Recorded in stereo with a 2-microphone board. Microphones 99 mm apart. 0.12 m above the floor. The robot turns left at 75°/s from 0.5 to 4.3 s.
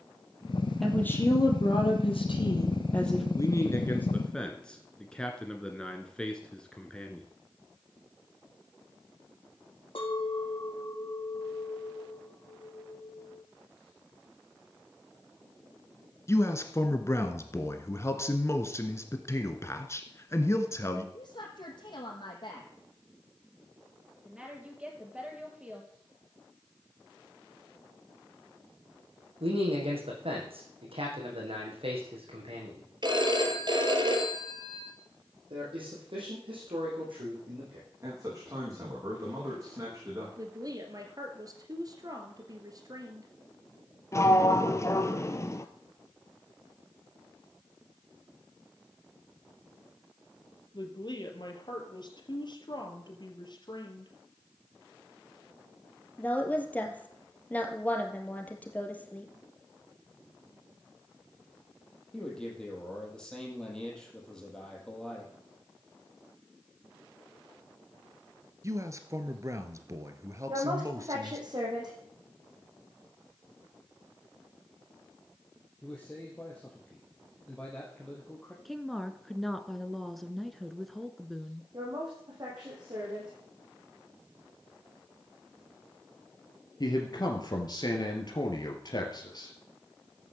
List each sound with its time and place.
0.8 s a woman speaking: straight behind, 3 m; by 3.2 s 5° right, 3 m
3.4 s a man speaking: 85° left, 1.5 m; by 7.3 s 15° left, 1.5 m
9.9 s a clink: 70° left (ahead or behind), 3 m
16.3 s a man speaking: 30° left (ahead or behind), 1.9 m
21.1 s a woman speaking: 55° left (ahead or behind), 5 m
24.2 s a woman speaking: 10° right (ahead or behind), 3.5 m
29.4 s a man speaking: 80° right, 5.5 m
33.0 s a phone ringing: 50° right (ahead or behind), 2 m
35.5 s a man speaking: 60° right (ahead or behind), 6.5 m
38.0 s a man speaking: 35° right (ahead or behind), 8.5 m
40.4 s a woman speaking: 40° right (ahead or behind), 2.5 m
44.1 s a sliding door: 30° left (ahead or behind), 1.1 m
50.7 s a woman speaking: 50° left (ahead or behind), 3 m
56.2 s a woman speaking: 15° left (ahead or behind), 2.5 m
62.1 s a man speaking: 10° left (ahead or behind), 5 m
68.6 s a man speaking: 30° right (ahead or behind), 1.6 m
70.5 s a woman speaking: 45° right (ahead or behind), 7 m
75.8 s a man speaking: 10° left (ahead or behind), 3 m
78.7 s a woman speaking: centre (ahead or behind), 1.2 m
81.7 s a woman speaking: 45° right (ahead or behind), 7 m
86.8 s a man speaking: 45° left (ahead or behind), 2.5 m